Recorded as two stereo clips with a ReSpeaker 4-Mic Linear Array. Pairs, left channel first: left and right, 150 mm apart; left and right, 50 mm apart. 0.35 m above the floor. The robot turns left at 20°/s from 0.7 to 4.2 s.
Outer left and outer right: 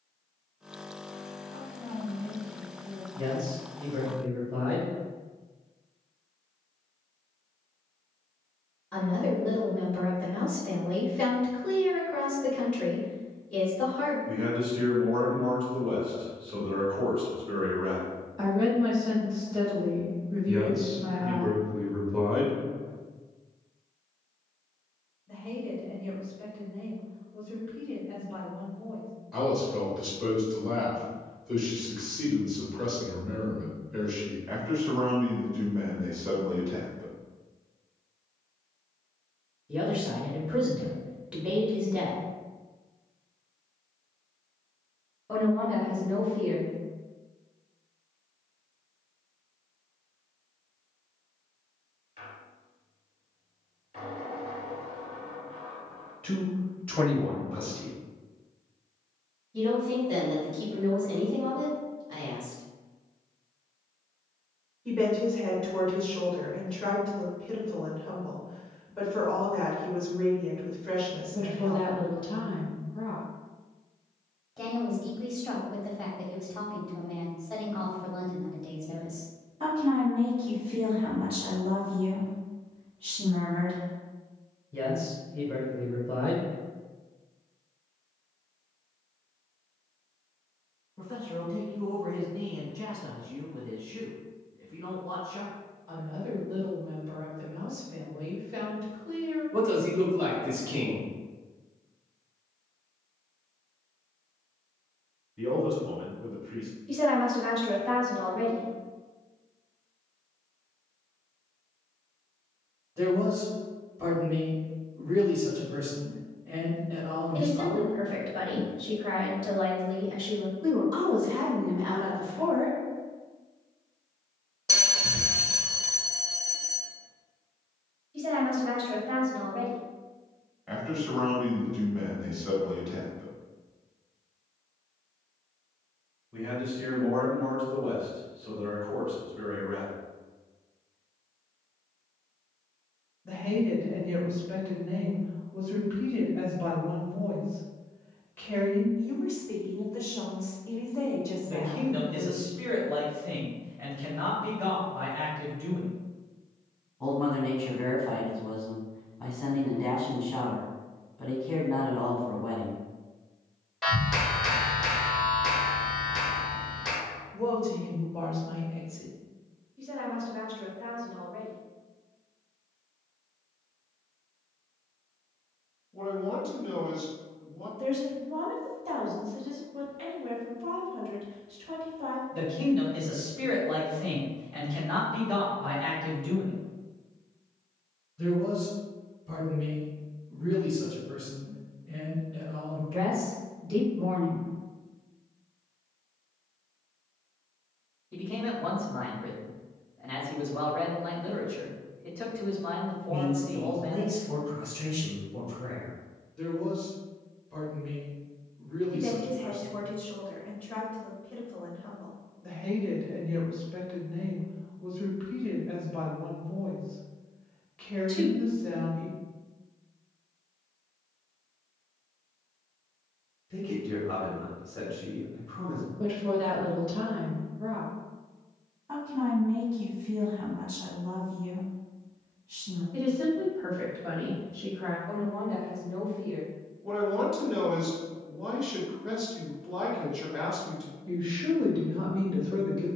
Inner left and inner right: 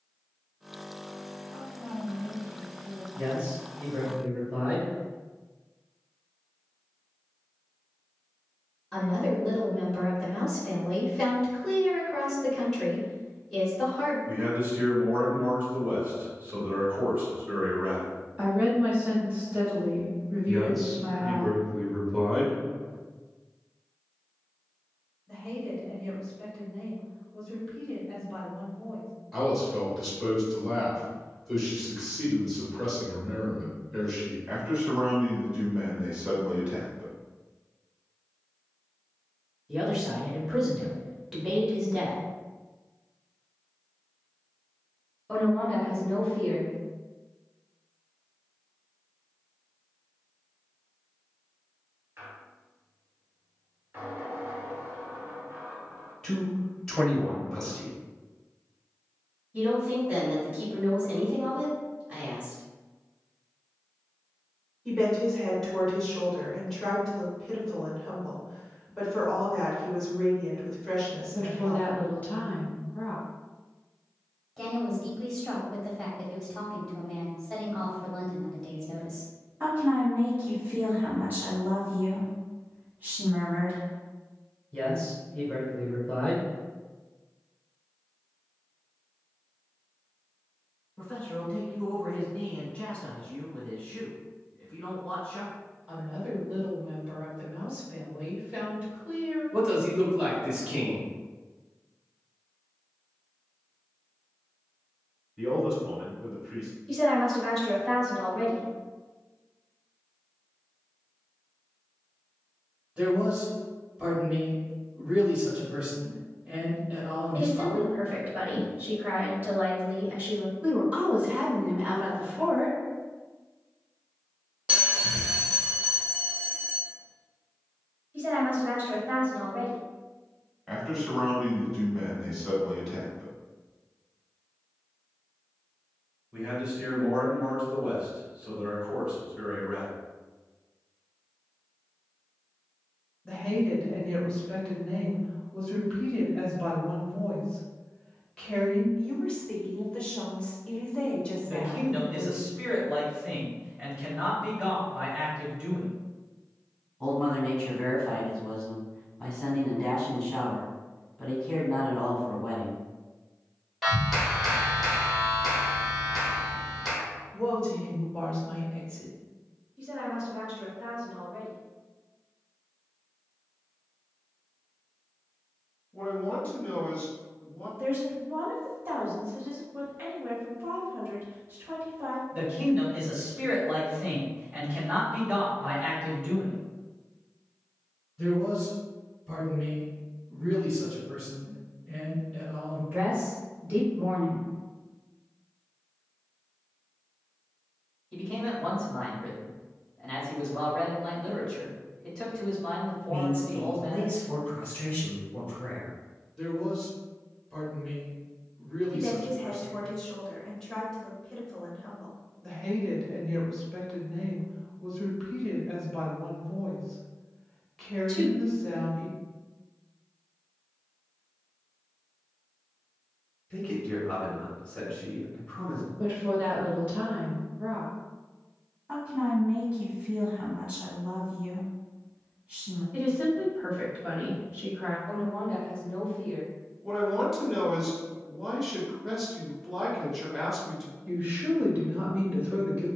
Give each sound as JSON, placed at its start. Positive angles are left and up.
{"t": 1.5, "sound": "a woman speaking", "azimuth_deg": 60, "distance_m": 2.0}
{"t": 3.1, "sound": "a man speaking", "side_deg": -35, "distance_m": 2.0}
{"t": 8.9, "sound": "a woman speaking", "side_deg": 5, "distance_m": 1.0}
{"t": 14.3, "sound": "a man speaking", "side_deg": -35, "distance_m": 1.4}
{"t": 18.4, "sound": "a woman speaking", "side_deg": -25, "distance_m": 1.1}
{"t": 20.5, "sound": "a man speaking", "side_deg": 0, "distance_m": 0.8}
{"t": 25.3, "sound": "a woman speaking", "side_deg": 10, "distance_m": 1.4}
{"t": 29.3, "sound": "a man speaking", "side_deg": 0, "distance_m": 1.2}
{"t": 34.5, "sound": "a man speaking", "side_deg": -20, "distance_m": 0.9}
{"t": 39.7, "sound": "a man speaking", "side_deg": -5, "distance_m": 1.0}
{"t": 45.3, "sound": "a woman speaking", "side_deg": 15, "distance_m": 1.8}
{"t": 52.2, "sound": "a squeak", "side_deg": -45, "distance_m": 1.4}
{"t": 56.2, "sound": "a man speaking", "side_deg": 5, "distance_m": 1.9}
{"t": 59.5, "sound": "a woman speaking", "side_deg": -25, "distance_m": 1.8}
{"t": 64.8, "sound": "a woman speaking", "side_deg": 5, "distance_m": 1.3}
{"t": 71.3, "sound": "a woman speaking", "side_deg": 30, "distance_m": 1.1}
{"t": 74.6, "sound": "a woman speaking", "side_deg": 0, "distance_m": 1.8}
{"t": 79.6, "sound": "a woman speaking", "side_deg": -40, "distance_m": 1.7}
{"t": 84.7, "sound": "a man speaking", "side_deg": 20, "distance_m": 1.1}
{"t": 91.0, "sound": "a man speaking", "side_deg": 25, "distance_m": 1.5}
{"t": 95.9, "sound": "a woman speaking", "side_deg": -25, "distance_m": 1.7}
{"t": 99.5, "sound": "a man speaking", "side_deg": -15, "distance_m": 1.2}
{"t": 105.4, "sound": "a man speaking", "side_deg": -5, "distance_m": 2.0}
{"t": 106.9, "sound": "a woman speaking", "side_deg": 0, "distance_m": 1.4}
{"t": 113.0, "sound": "a man speaking", "side_deg": -20, "distance_m": 1.3}
{"t": 117.3, "sound": "a woman speaking", "side_deg": -35, "distance_m": 1.7}
{"t": 120.6, "sound": "a woman speaking", "side_deg": -25, "distance_m": 0.9}
{"t": 124.7, "sound": "a bell", "side_deg": -20, "distance_m": 0.7}
{"t": 128.1, "sound": "a woman speaking", "side_deg": -40, "distance_m": 1.5}
{"t": 130.7, "sound": "a man speaking", "side_deg": 0, "distance_m": 1.5}
{"t": 136.3, "sound": "a man speaking", "side_deg": -15, "distance_m": 1.8}
{"t": 143.2, "sound": "a woman speaking", "side_deg": 15, "distance_m": 1.3}
{"t": 149.0, "sound": "a woman speaking", "side_deg": 20, "distance_m": 0.8}
{"t": 151.5, "sound": "a man speaking", "side_deg": -20, "distance_m": 1.8}
{"t": 157.0, "sound": "a man speaking", "side_deg": 5, "distance_m": 1.6}
{"t": 163.8, "sound": "a clap", "side_deg": 0, "distance_m": 1.0}
{"t": 167.3, "sound": "a woman speaking", "side_deg": 20, "distance_m": 0.8}
{"t": 169.8, "sound": "a woman speaking", "side_deg": -20, "distance_m": 1.1}
{"t": 175.9, "sound": "a man speaking", "side_deg": 30, "distance_m": 1.3}
{"t": 177.8, "sound": "a woman speaking", "side_deg": -40, "distance_m": 1.0}
{"t": 182.3, "sound": "a man speaking", "side_deg": -30, "distance_m": 1.5}
{"t": 188.2, "sound": "a man speaking", "side_deg": 5, "distance_m": 2.0}
{"t": 192.9, "sound": "a woman speaking", "side_deg": -35, "distance_m": 1.2}
{"t": 198.1, "sound": "a man speaking", "side_deg": 15, "distance_m": 1.6}
{"t": 203.1, "sound": "a man speaking", "side_deg": 30, "distance_m": 1.4}
{"t": 206.4, "sound": "a man speaking", "side_deg": 5, "distance_m": 1.2}
{"t": 208.9, "sound": "a woman speaking", "side_deg": 10, "distance_m": 1.1}
{"t": 212.4, "sound": "a woman speaking", "side_deg": 5, "distance_m": 1.1}
{"t": 218.1, "sound": "a woman speaking", "side_deg": 5, "distance_m": 1.3}
{"t": 223.5, "sound": "a man speaking", "side_deg": 20, "distance_m": 1.9}
{"t": 226.0, "sound": "a woman speaking", "side_deg": -30, "distance_m": 0.9}
{"t": 228.9, "sound": "a woman speaking", "side_deg": -20, "distance_m": 2.0}
{"t": 232.9, "sound": "a woman speaking", "side_deg": -20, "distance_m": 1.5}
{"t": 235.1, "sound": "a woman speaking", "side_deg": 20, "distance_m": 1.0}
{"t": 236.8, "sound": "a man speaking", "side_deg": -5, "distance_m": 0.9}
{"t": 241.1, "sound": "a woman speaking", "side_deg": -30, "distance_m": 1.1}